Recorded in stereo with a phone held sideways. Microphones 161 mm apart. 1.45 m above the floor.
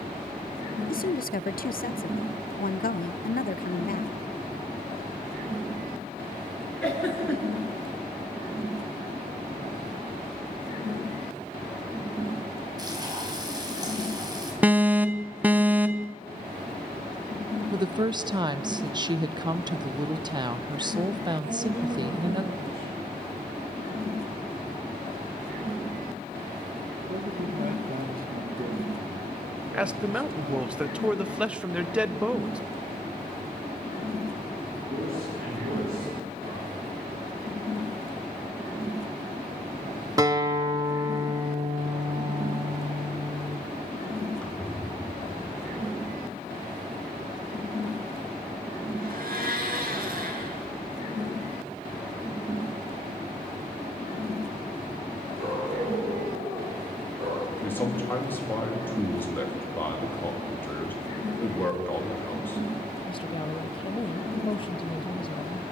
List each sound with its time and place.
0.9 s a woman speaking: 65° left (ahead or behind), 0.5 m
6.8 s a giggle: 5° left (ahead or behind), 6.5 m
12.8 s frying: 25° right (ahead or behind), 3.5 m
14.6 s an alarm: 10° right (ahead or behind), 0.6 m
17.7 s a woman speaking: 25° right (ahead or behind), 0.6 m
21.4 s a woman speaking: 90° right, 9.5 m
27.1 s a man speaking: 65° right (ahead or behind), 1.4 m
29.7 s a man speaking: 5° right (ahead or behind), 0.6 m
34.9 s a man speaking: 80° right, 4.5 m
40.2 s a guitar: 20° right (ahead or behind), 1.4 m
44.4 s a squeak: 5° left (ahead or behind), 1.7 m
49.0 s a blender: 65° right (ahead or behind), 3 m
55.4 s a dog barking: 60° right (ahead or behind), 9 m
57.5 s a man speaking: 15° left (ahead or behind), 3 m
63.1 s a woman speaking: 35° left (ahead or behind), 0.6 m